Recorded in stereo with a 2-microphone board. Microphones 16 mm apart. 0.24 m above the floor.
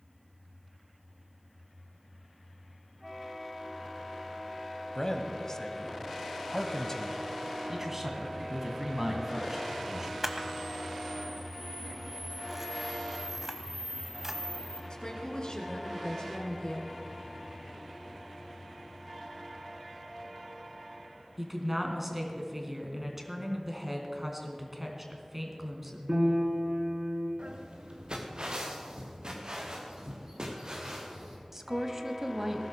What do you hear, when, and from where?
5.0 s a man speaking: 30° left (ahead or behind), 1.1 m
7.7 s a man speaking: 25° right (ahead or behind), 2 m
10.2 s a camera shutter: 25° right (ahead or behind), 1.1 m
14.9 s a woman speaking: 60° left (ahead or behind), 3 m
21.4 s a woman speaking: 15° right (ahead or behind), 2.5 m
26.1 s a piano: 65° right (ahead or behind), 2.5 m
27.4 s footsteps: 80° right, 2.5 m; by 31.4 s 55° right (ahead or behind), 5 m
31.5 s a woman speaking: 25° right (ahead or behind), 1.0 m